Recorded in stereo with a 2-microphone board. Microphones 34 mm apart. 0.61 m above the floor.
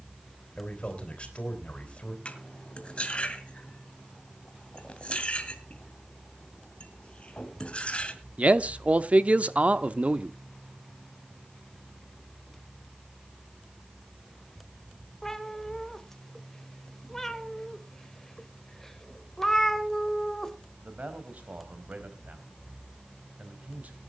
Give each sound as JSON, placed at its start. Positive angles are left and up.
{"t": 0.6, "sound": "a man speaking", "side_deg": 35, "distance_m": 4.0}
{"t": 2.2, "sound": "cutlery clinking", "side_deg": 35, "distance_m": 2.0}
{"t": 8.4, "sound": "a man speaking", "side_deg": -45, "distance_m": 0.9}
{"t": 15.2, "sound": "a cat meowing", "side_deg": 10, "distance_m": 1.2}
{"t": 20.8, "sound": "a man speaking", "side_deg": -45, "distance_m": 3.5}